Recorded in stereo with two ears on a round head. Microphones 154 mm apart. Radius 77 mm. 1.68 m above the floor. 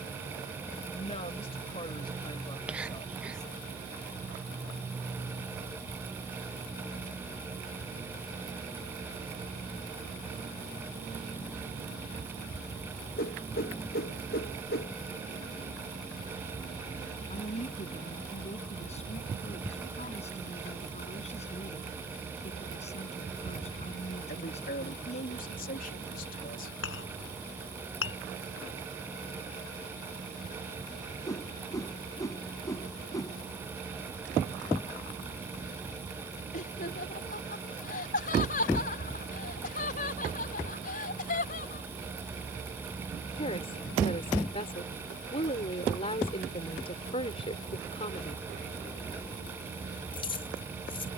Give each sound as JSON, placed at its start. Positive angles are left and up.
{"t": 0.9, "sound": "a woman speaking", "side_deg": 35}
{"t": 2.7, "sound": "whispering", "side_deg": -5}
{"t": 13.2, "sound": "a whoosh", "side_deg": 55}
{"t": 17.3, "sound": "a woman speaking", "side_deg": 40}
{"t": 24.3, "sound": "a man speaking", "side_deg": 55}
{"t": 26.8, "sound": "a clink", "side_deg": 85}
{"t": 31.2, "sound": "a whoosh", "side_deg": 20}
{"t": 36.5, "sound": "laughter", "side_deg": 50}
{"t": 43.4, "sound": "a woman speaking", "side_deg": 35}
{"t": 50.1, "sound": "keys jangling", "side_deg": 30}